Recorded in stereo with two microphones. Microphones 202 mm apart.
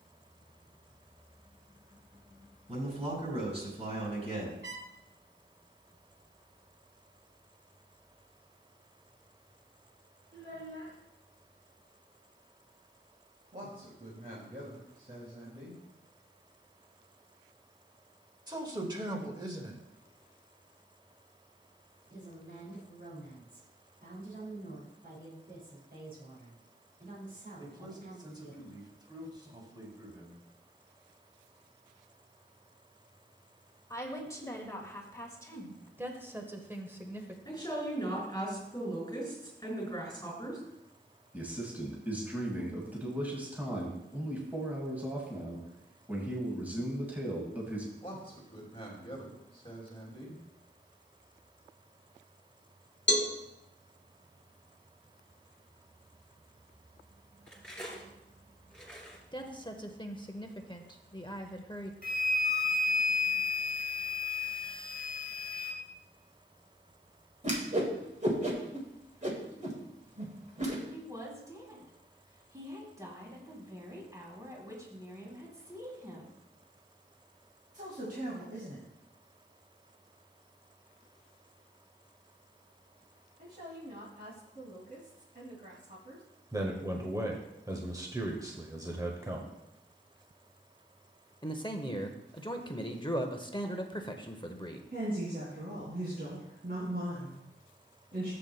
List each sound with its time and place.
2.7 s a man speaking: 30° right (ahead or behind), 4 m
4.6 s a trumpet: 65° right (ahead or behind), 1.0 m
10.3 s a child speaking: 65° right (ahead or behind), 3.5 m
13.5 s a man speaking: 45° right (ahead or behind), 2 m
18.5 s a man speaking: 20° right (ahead or behind), 1.5 m
22.1 s a woman speaking: 50° right (ahead or behind), 6 m
27.6 s a man speaking: 20° right (ahead or behind), 3 m
33.9 s a woman speaking: 15° left (ahead or behind), 1.7 m
36.0 s a woman speaking: 10° right (ahead or behind), 1.3 m
37.5 s a woman speaking: 15° left (ahead or behind), 5.5 m
41.3 s a man speaking: 10° right (ahead or behind), 2 m
48.0 s a man speaking: 25° left (ahead or behind), 2.0 m
53.1 s a cowbell: 60° left (ahead or behind), 1.2 m
57.5 s cutlery clinking: 5° left (ahead or behind), 3 m
59.3 s a woman speaking: 25° left (ahead or behind), 0.8 m
62.0 s a flute: 50° left (ahead or behind), 1.5 m
67.4 s a whoosh: 35° right (ahead or behind), 1.7 m
70.9 s a woman speaking: 15° right (ahead or behind), 2.5 m
77.7 s a man speaking: 45° right (ahead or behind), 2.0 m
83.4 s a woman speaking: 45° right (ahead or behind), 2.5 m
86.5 s a man speaking: 15° right (ahead or behind), 1.0 m
91.4 s a man speaking: 25° left (ahead or behind), 0.9 m
94.9 s a woman speaking: 50° right (ahead or behind), 3 m